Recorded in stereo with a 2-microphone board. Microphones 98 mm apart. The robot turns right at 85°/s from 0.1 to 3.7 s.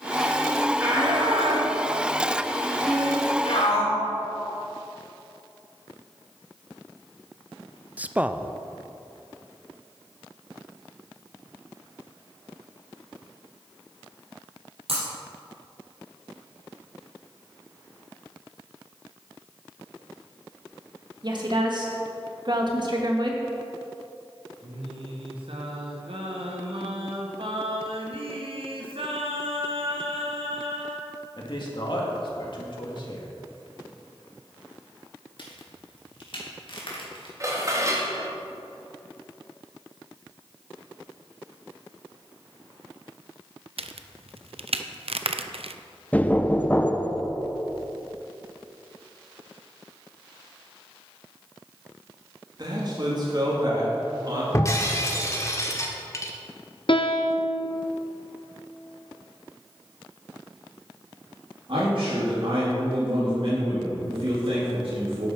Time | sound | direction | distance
0.8 | a shout | 20° right (ahead or behind) | 3.5 m
2.8 | a piano | 175° left | 4.5 m
8.0 | a man speaking | 15° right (ahead or behind) | 0.5 m
14.9 | breaking glass | 70° right (ahead or behind) | 4.5 m
21.2 | a woman speaking | 50° right (ahead or behind) | 2 m
24.6 | singing | 65° right (ahead or behind) | 1.7 m
31.4 | a man speaking | 55° left (ahead or behind) | 2.5 m
35.4 | a crack | 55° left (ahead or behind) | 2.5 m
37.4 | dishes clattering | 30° right (ahead or behind) | 1.8 m
43.8 | a crack | 75° right (ahead or behind) | 0.6 m
46.1 | knocking | 15° left (ahead or behind) | 0.6 m
52.6 | a man speaking | 45° right (ahead or behind) | 3 m
54.5 | breaking glass | 30° left (ahead or behind) | 1.4 m
56.9 | a piano | 55° left (ahead or behind) | 0.9 m
61.7 | a man speaking | 60° right (ahead or behind) | 4 m